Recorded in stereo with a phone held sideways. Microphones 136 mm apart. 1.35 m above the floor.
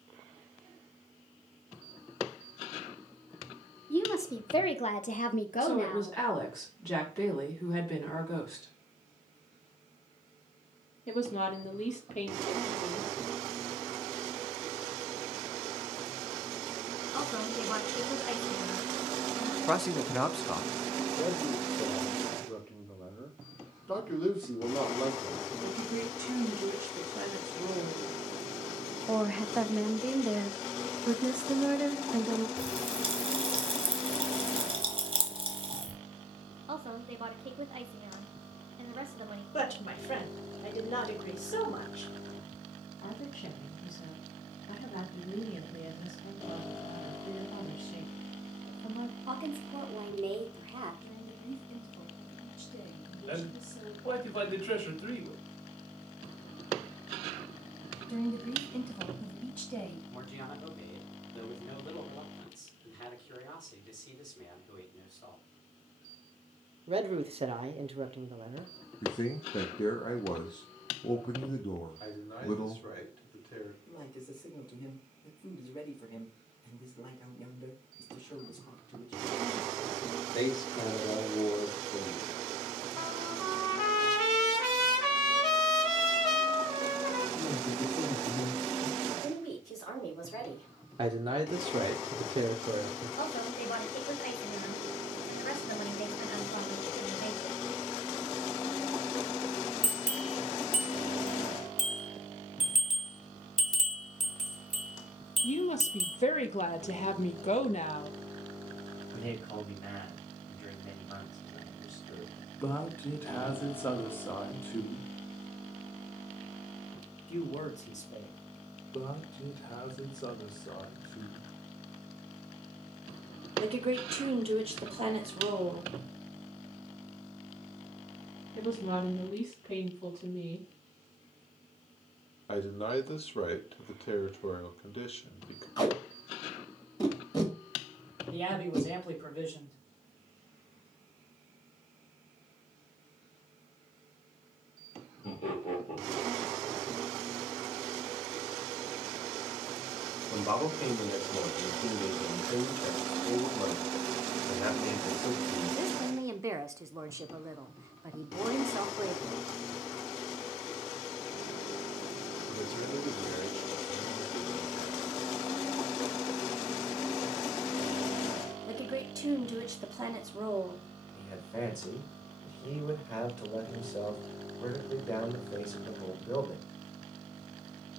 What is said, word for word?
You must be very glad to have me go so now. So it was Alex, Jack Bailey, who had been our ghost. It was not in the least painful to me. Also, they bought cheapest ice cream. Crossing the Penobscot. Interrupting the letter. Doctor Lucy will not like them. Like a great tune to which the planets roll. Or had that man been there, witnessed the murder, and then... Also, they bought a cake with icing on, and the rest of the money... But, my friend, I did not agree so much. Arthur Chipping, he said, I have acted leniently at Miss Penfold's honor for your mother's sake. From our Hawkins Court wine may, perhaps. And a brief interval each day. And why do you find the treasure three? During the brief interval of each day, Morgiana obeyed, though with no little reluctance, and had a curiosity to see this man who ate no salt. Redruth, said I, interrupting the letter. You think that there I was, opening the door. I deny little... this right to the terror. Light is a signal to him that food is ready for him, and this light out yonder is to show the spot to which he Face Canada War three. In a week, his army was ready. I denied this right to the territory. Also, they bought a cake with icing in them. The rest of the money they spent on coffee chicken and bacon. You must be very glad to have me go now. They had called me mad during many months, and I understood. But it has its other side, too. Few words he spake. But it has its other side, too. Like a great tune to which the planets roll. It was not in the least painful to me. I deny this right to the territorial condition because... The Abbey was amply provisioned. When Babo came the next morning, he made him ten chests full of money, and that made him sympathy. This only embarrassed his lordship a little, but he bore himself bravely. The return of the marriage. Like a great tune to which the planets roll. He had fancied that he would have to let himself vertically down the face of the whole building.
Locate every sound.
3.9 s a woman speaking: 15° left (ahead or behind), 0.9 m; by 6.1 s 60° left (ahead or behind), 0.8 m
5.6 s a woman speaking: 20° left (ahead or behind), 3 m
11.1 s a woman speaking: 60° left (ahead or behind), 1.1 m
17.1 s a woman speaking: centre (ahead or behind), 1.5 m
19.7 s a man speaking: centre (ahead or behind), 0.5 m
21.1 s a man speaking: 15° left (ahead or behind), 2.5 m
25.6 s a woman speaking: 15° right (ahead or behind), 1.0 m
29.1 s a woman speaking: 5° right (ahead or behind), 0.5 m
32.6 s a pop: 40° right (ahead or behind), 0.7 m
36.7 s a woman speaking: 45° right (ahead or behind), 0.6 m
39.5 s a woman speaking: 55° left (ahead or behind), 1.6 m
43.0 s a woman speaking: 70° left (ahead or behind), 1.5 m
49.3 s a woman speaking: 40° right (ahead or behind), 1.0 m
51.0 s a woman speaking: 50° left (ahead or behind), 1.4 m
53.3 s a man speaking: 45° left (ahead or behind), 2.5 m
58.1 s a woman speaking: 10° left (ahead or behind), 1.6 m
60.1 s a man speaking: 30° left (ahead or behind), 3.5 m
66.9 s a man speaking: 45° right (ahead or behind), 0.6 m
69.0 s a man speaking: 35° left (ahead or behind), 0.5 m
72.0 s a man speaking: 30° left (ahead or behind), 3 m
73.9 s a man speaking: 30° left (ahead or behind), 2 m
80.3 s a man speaking: 30° left (ahead or behind), 1.3 m
83.0 s a trumpet: 30° left (ahead or behind), 3 m
87.3 s a man speaking: 35° left (ahead or behind), 1.5 m
89.1 s a woman speaking: 25° left (ahead or behind), 3.5 m
91.0 s a man speaking: 35° right (ahead or behind), 0.6 m
93.2 s a woman speaking: 85° left, 1.1 m
99.8 s a bell: centre (ahead or behind), 1.6 m
105.4 s a woman speaking: 55° left (ahead or behind), 0.5 m
109.1 s a man speaking: 25° left (ahead or behind), 3 m
112.6 s a man speaking: 15° left (ahead or behind), 1.0 m
117.3 s a man speaking: 60° left (ahead or behind), 1.1 m
118.9 s a man speaking: 30° left (ahead or behind), 1.0 m
123.6 s a woman speaking: 50° right (ahead or behind), 1.0 m
128.5 s a woman speaking: 50° left (ahead or behind), 2.5 m
132.5 s a man speaking: 50° left (ahead or behind), 0.6 m
135.8 s tape being pulled: 30° left (ahead or behind), 1.3 m
138.3 s a man speaking: 50° left (ahead or behind), 2 m
145.2 s laughter: 50° left (ahead or behind), 1.7 m
150.3 s a man speaking: 25° left (ahead or behind), 2 m
155.8 s a woman speaking: 20° right (ahead or behind), 0.5 m
162.5 s a man speaking: 25° left (ahead or behind), 3.5 m
168.7 s a woman speaking: 25° right (ahead or behind), 0.9 m
171.2 s a man speaking: 10° left (ahead or behind), 1.4 m